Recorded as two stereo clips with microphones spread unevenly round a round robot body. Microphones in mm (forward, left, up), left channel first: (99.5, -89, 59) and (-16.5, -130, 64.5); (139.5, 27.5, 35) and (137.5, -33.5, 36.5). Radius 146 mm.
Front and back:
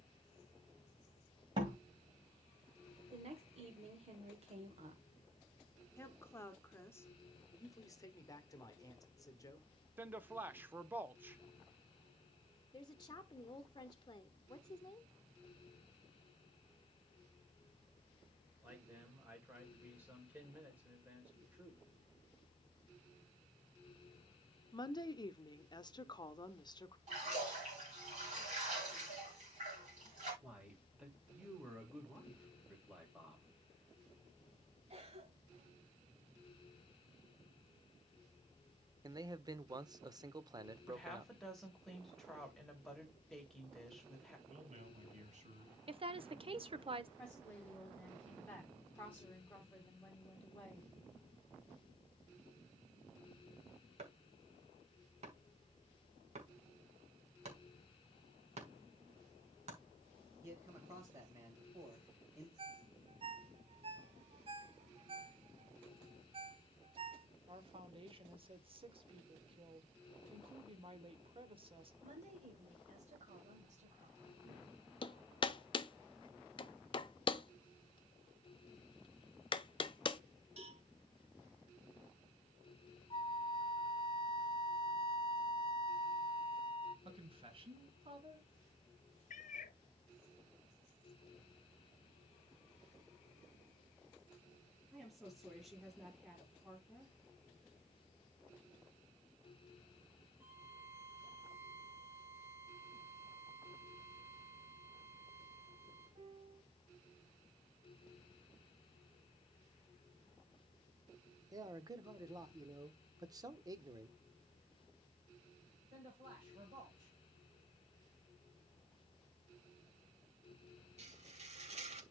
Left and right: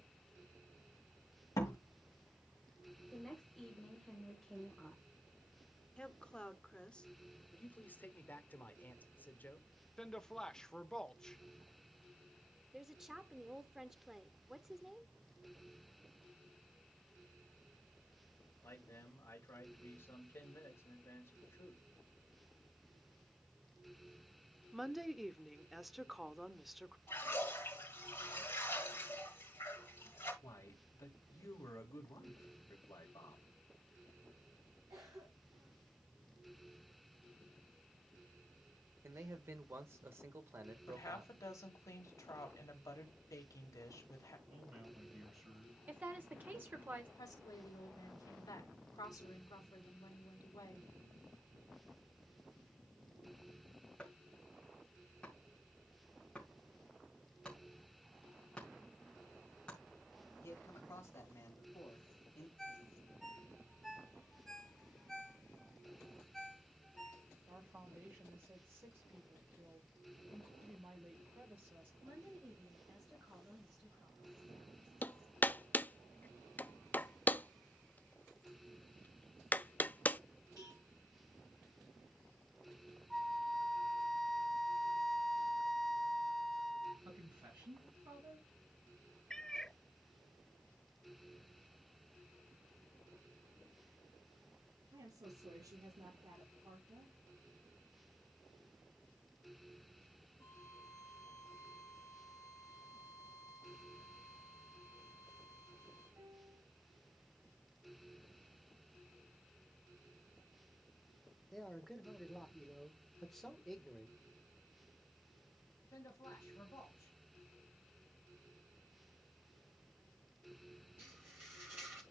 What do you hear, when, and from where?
1.6 s a door slam: 135° left, 2.5 m
3.1 s a woman speaking: 175° right, 1.9 m
6.0 s a woman speaking: 35° left, 1.4 m
7.5 s a man speaking: 50° left, 1.4 m
10.0 s a man speaking: 150° left, 0.8 m
12.7 s a woman speaking: 15° right, 1.1 m
18.6 s a man speaking: 125° left, 1.9 m
24.7 s a woman speaking: 5° right, 1.0 m
27.1 s a splash: 155° left, 4 m
30.4 s a man speaking: 115° left, 2.5 m
34.9 s a cough: 130° right, 3 m
39.0 s a man speaking: 115° right, 1.1 m
40.9 s a woman speaking: 105° left, 2 m
44.5 s a man speaking: 145° right, 4 m
45.9 s a woman speaking: 140° right, 1.1 m
47.2 s a woman speaking: 100° left, 3.5 m
54.0 s chopping: 170° left, 3 m
60.4 s a man speaking: 135° left, 3 m
62.6 s a ringtone: 175° left, 1.2 m
67.5 s a woman speaking: 140° right, 1.7 m
72.0 s a woman speaking: 155° right, 2.5 m
75.0 s hammering: 35° left, 0.7 m
80.6 s a cowbell: 130° right, 4.5 m
83.1 s a flute: 5° left, 1.1 m
87.0 s a woman speaking: 120° right, 5 m
89.3 s a cat meowing: 10° left, 0.8 m
94.9 s a woman speaking: 75° right, 7 m
100.4 s a violin: 125° left, 1.1 m
106.2 s a piano: 105° right, 4.5 m
111.5 s a man speaking: 175° left, 1.0 m
115.9 s a man speaking: 145° left, 2.5 m
121.0 s frying: 155° right, 2.5 m